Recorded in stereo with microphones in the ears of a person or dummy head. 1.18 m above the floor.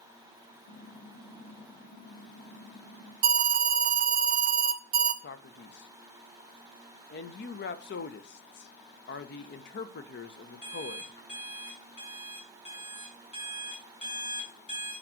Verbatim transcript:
Socrates. And you rhapsodists are the interpreters of the poet.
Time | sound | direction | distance
0.7 | typing on a keyboard | 55° left (ahead or behind) | 2.5 m
3.2 | an alarm | 40° right (ahead or behind) | 0.8 m
5.2 | a man speaking | 45° left (ahead or behind) | 0.6 m
10.6 | an alarm clock | 35° left (ahead or behind) | 1.6 m